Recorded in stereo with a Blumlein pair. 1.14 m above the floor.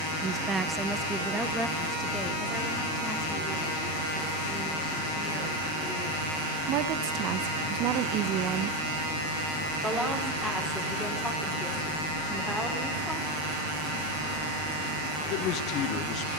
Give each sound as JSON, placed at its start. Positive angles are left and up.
{"t": 0.2, "sound": "a woman speaking", "azimuth_deg": -25, "distance_m": 0.5}
{"t": 6.7, "sound": "a woman speaking", "azimuth_deg": -40, "distance_m": 0.7}
{"t": 9.8, "sound": "a woman speaking", "azimuth_deg": 0, "distance_m": 3.0}
{"t": 15.3, "sound": "a man speaking", "azimuth_deg": 35, "distance_m": 1.0}